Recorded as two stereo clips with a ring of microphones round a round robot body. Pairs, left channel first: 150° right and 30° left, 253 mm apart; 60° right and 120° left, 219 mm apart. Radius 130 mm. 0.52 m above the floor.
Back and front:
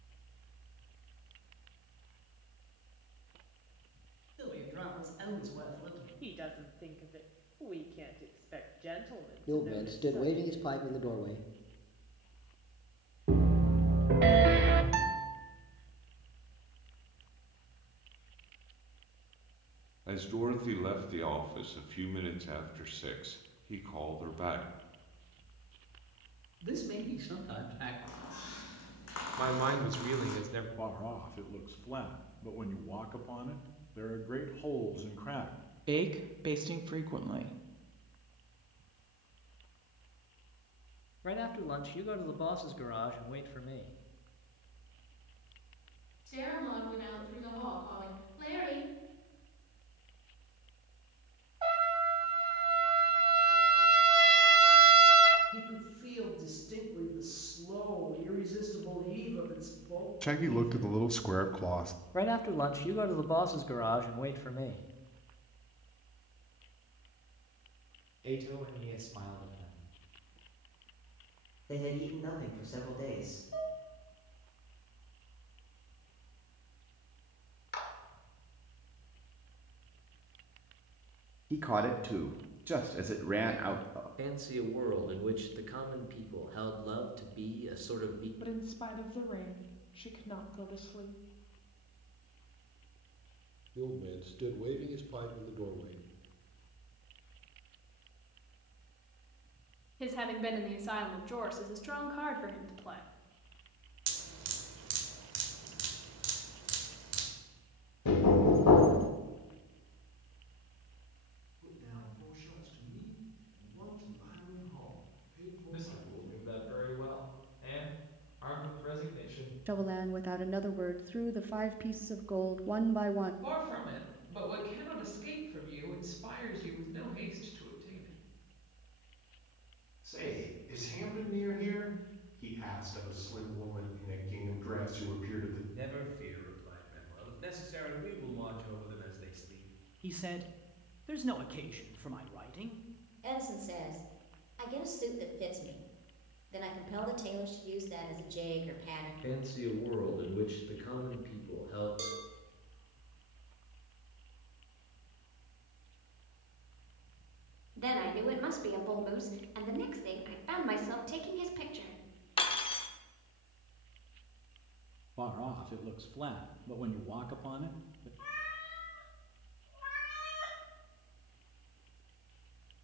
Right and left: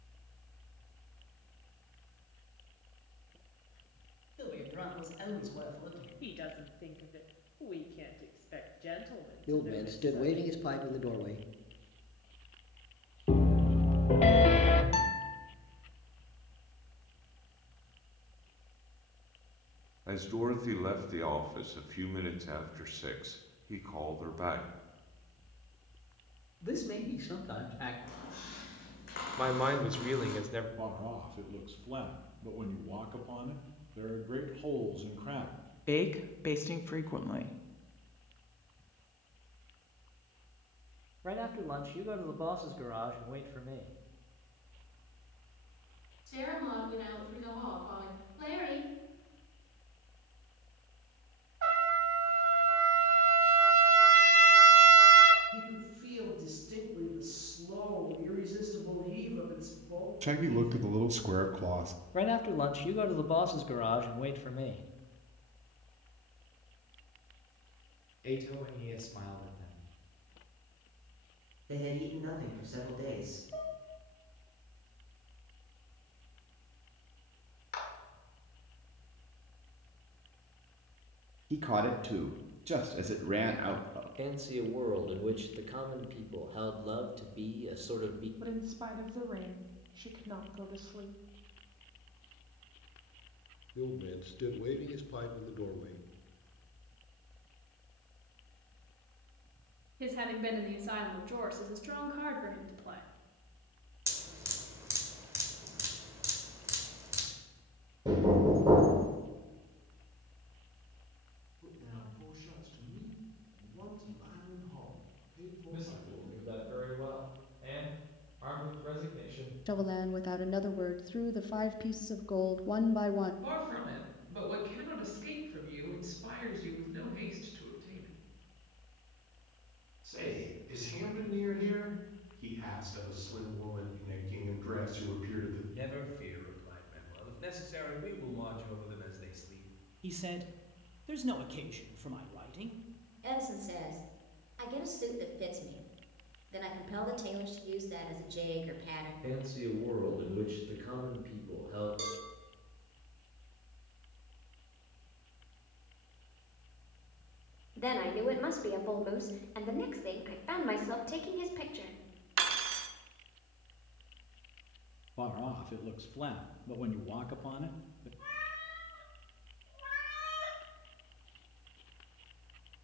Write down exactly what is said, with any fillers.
Billy the Drum was always worth looking at. He doesn't think of it. We can't expect gentlemen The to old man notice stood waving his pipe in the doorway. As Dorothy left the office a few minutes after six, he called her back. This may be sometimes accurate. My mind was reeling as never. Far off, it looks flat, but when you walk upon it, there are great holes and cracks. Bake, basting frequently. Right after lunch, you go to the boss's garage and wait for me. Sarah Maud went out through the hall calling, Larry! He could feel distinctly the slow, irresistible heave of its bulk. Shaggy looked at the little square cloth. Right after lunch, you go to the boss's garage and wait for me. Ato and Mia smiled at them. They had eaten nothing for several days. He caught it too, just as it ran out of. Fancy a world in which the common people held love to be a sort of be. But in spite of the rain, she could not go to sleep. The old man stood waving his pipe in the doorway. His having been in the asylum with Jorce is a strong card for him to play. Put down four shots to me and one to Lyman Hall. Paid for Mister Poole knew that very well, and, armed with resignation, Chauvelin, without another word, threw the five pieces of gold one by one. Far from it, but what cannot escape from you inspires you with no haste to obtain it. Say, is Hampton near here? He asked of a slim woman in a gingham dress who appeared at the. Never fear, replied Manuel. If necessary, we will watch over them as they sleep. He said, there's no occasion for my writing. Edison says, I get a suit that fits me. Then I compel the tailors to use that as a jig or pattern. Fancy a world in which the common people held. Then I knew it must be a bull moose, and the next thing I found myself taking his picture. Far off, it looks flat, but when you walk upon it,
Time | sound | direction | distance
4.4 | a man speaking | 10° right | 3 m
6.2 | a woman speaking | 55° right | 0.8 m
9.5 | a man speaking | 85° right | 0.9 m
13.3 | a piano | 5° right | 0.8 m
14.9 | a guitar | 5° left | 1.0 m
20.1 | a man speaking | 65° left | 1.0 m
26.6 | a man speaking | 20° left | 1.4 m
28.0 | a squeak | 120° right | 1.6 m
29.4 | a man speaking | 35° left | 1.2 m
30.8 | a man speaking | 140° left | 0.9 m
35.9 | a woman speaking | straight ahead | 0.7 m
41.2 | a man speaking | 165° right | 0.8 m
46.3 | a woman speaking | 95° right | 5 m
51.6 | a trumpet | 100° left | 1.4 m
55.5 | a woman speaking | 110° left | 5.5 m
60.2 | a man speaking | 125° left | 0.7 m
62.1 | a man speaking | 80° right | 0.7 m
68.2 | a man speaking | 30° right | 1.5 m
71.7 | a man speaking | 135° left | 2 m
73.5 | dishes clattering | 140° right | 2.5 m
77.7 | a clap | 105° right | 1.7 m
81.5 | a man speaking | 105° left | 0.7 m
84.2 | a man speaking | 60° left | 1.3 m
88.4 | a woman speaking | 165° left | 1.0 m
93.8 | a man speaking | 35° right | 1.3 m
100.0 | a woman speaking | 120° left | 1.6 m
104.1 | dripping | 45° left | 2 m
108.0 | knocking | 165° right | 0.8 m
111.6 | a man speaking | 50° left | 5.5 m
115.7 | a man speaking | 175° right | 1.9 m
119.7 | a woman speaking | 40° right | 0.7 m
123.4 | a woman speaking | 100° left | 4.5 m
130.0 | a man speaking | 125° left | 5 m
135.7 | a man speaking | 20° right | 2.5 m
140.0 | a man speaking | 105° left | 0.9 m
143.2 | a woman speaking | 85° left | 1.8 m
149.2 | a man speaking | 170° left | 2 m
152.0 | a cowbell | 90° left | 2.5 m
157.8 | a woman speaking | 20° left | 2 m
162.4 | cutlery clinking | 140° left | 0.7 m
165.2 | a man speaking | 30° right | 0.7 m
168.2 | a cat meowing | 130° right | 3.5 m